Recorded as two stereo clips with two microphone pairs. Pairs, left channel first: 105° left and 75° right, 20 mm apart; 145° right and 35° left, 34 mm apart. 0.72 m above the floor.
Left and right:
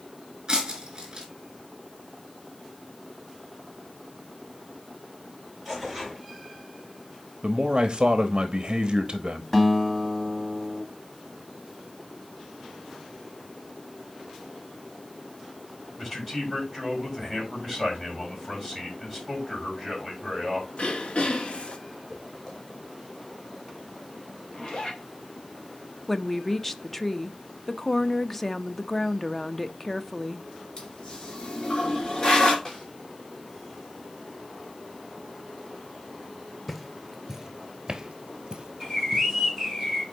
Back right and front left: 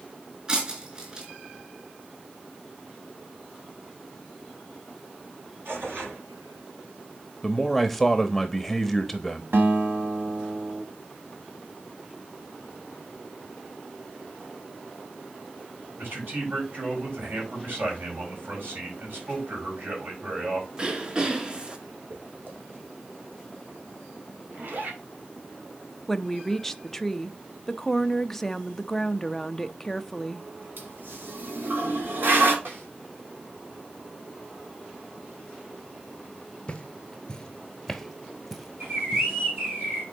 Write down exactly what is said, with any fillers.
The more I thought of my behavior to them, Mister T-Brick drove with the hamper beside him on the front seat and spoke to her gently very often. When we reached the tree, the coroner examined the ground around it carefully.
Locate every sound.
0.5 s breaking glass: 25° right, 3.5 m
5.7 s tearing paper: 20° left, 4.5 m
7.4 s a man speaking: 55° right, 0.8 m
9.5 s a guitar: 20° left, 1.9 m
16.0 s a man speaking: 20° left, 5 m
20.8 s throat clearing: 95° left, 1.2 m
22.1 s footsteps: 50° left, 3.5 m
24.5 s a zipper: 55° left, 2.5 m
26.1 s a woman speaking: 130° left, 0.5 m
30.8 s a toilet flushing: 45° left, 2.5 m
32.6 s a snare drum: 40° left, 4 m
36.7 s footsteps: straight behind, 0.8 m; by 39.3 s 45° right, 1.4 m
38.8 s a bird: 10° left, 4.5 m